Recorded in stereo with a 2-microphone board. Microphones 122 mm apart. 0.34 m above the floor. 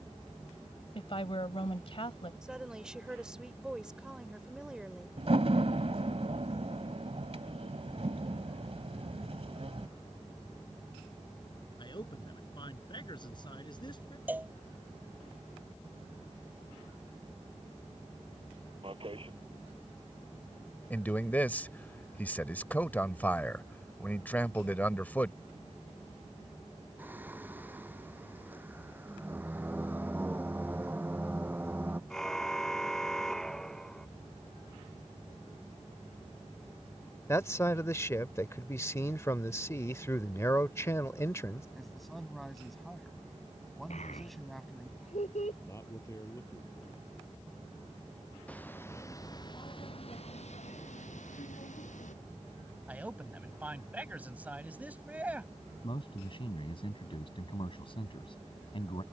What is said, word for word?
If I were a Roman Catholic... Suddenly, she heard a sweet voice calling her familiarly. I open them and find beggars inside. Is this... Location. In doing this, he set his coat on fire when he trampled it underfoot. That side of the ship that could be seen from the sea through the narrow channel entrance. As the sun rises higher, one musician after another. Not what they're looking for. I open them and find beggars inside. Is this fair? Most machinery is introduced in commercial centers and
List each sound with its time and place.
0.9 s a woman speaking: 50° left (ahead or behind)
2.4 s a woman speaking: 5° right (ahead or behind)
5.2 s a door slam: 55° right (ahead or behind)
11.8 s a man speaking: 40° left (ahead or behind)
14.3 s a cowbell: 15° right (ahead or behind)
18.8 s a man speaking: 45° right (ahead or behind)
20.9 s a man speaking: 15° left (ahead or behind)
27.0 s singing: 15° right (ahead or behind)
32.1 s a car horn: 5° left (ahead or behind)
37.3 s a man speaking: 25° left (ahead or behind)
41.8 s a man speaking: centre (ahead or behind)
43.9 s a child speaking: 70° left (ahead or behind)
45.6 s a man speaking: 25° left (ahead or behind)
48.5 s footsteps: 10° left (ahead or behind); by 52.1 s 85° left
52.9 s a man speaking: 15° right (ahead or behind)
55.8 s a man speaking: 45° left (ahead or behind)